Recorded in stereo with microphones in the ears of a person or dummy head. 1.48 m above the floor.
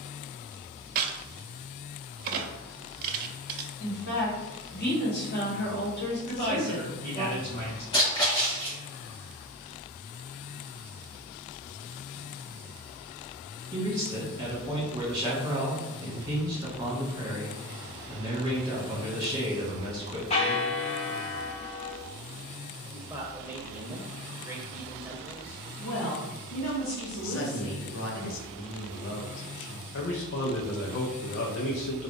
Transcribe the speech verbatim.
In fact, Venus found her altars the well, sort of he added to my instance. He reached it at a point where the chaparral impinged upon the prairie and then rigged up under the shade of a mesquite tree. Well, you know, Mister Celestine, I responded that I hope without any symptoms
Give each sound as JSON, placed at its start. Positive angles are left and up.
{"t": 0.9, "sound": "a crack", "side_deg": -50, "distance_m": 0.5}
{"t": 3.8, "sound": "a woman speaking", "side_deg": 50, "distance_m": 1.5}
{"t": 6.2, "sound": "a man speaking", "side_deg": 35, "distance_m": 1.3}
{"t": 7.9, "sound": "a splash", "side_deg": 25, "distance_m": 1.8}
{"t": 13.7, "sound": "a man speaking", "side_deg": -15, "distance_m": 1.7}
{"t": 20.3, "sound": "a bell", "side_deg": 35, "distance_m": 0.6}
{"t": 22.9, "sound": "a man speaking", "side_deg": -15, "distance_m": 0.7}
{"t": 25.8, "sound": "a woman speaking", "side_deg": 60, "distance_m": 1.0}
{"t": 27.2, "sound": "a man speaking", "side_deg": 65, "distance_m": 1.0}
{"t": 29.9, "sound": "a man speaking", "side_deg": 60, "distance_m": 0.6}